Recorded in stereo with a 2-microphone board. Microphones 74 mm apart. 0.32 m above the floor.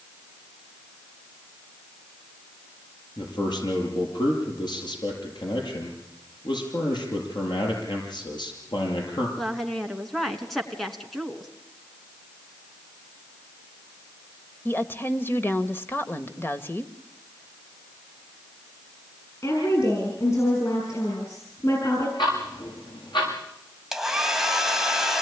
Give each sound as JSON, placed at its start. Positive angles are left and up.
{"t": 3.2, "sound": "a man speaking", "side_deg": 80, "distance_m": 7.0}
{"t": 9.4, "sound": "a woman speaking", "side_deg": 0, "distance_m": 3.0}
{"t": 14.7, "sound": "a woman speaking", "side_deg": 30, "distance_m": 1.3}
{"t": 19.4, "sound": "a woman speaking", "side_deg": 45, "distance_m": 6.5}
{"t": 22.2, "sound": "ticking", "side_deg": 80, "distance_m": 7.0}
{"t": 23.9, "sound": "a hair dryer", "side_deg": -5, "distance_m": 1.5}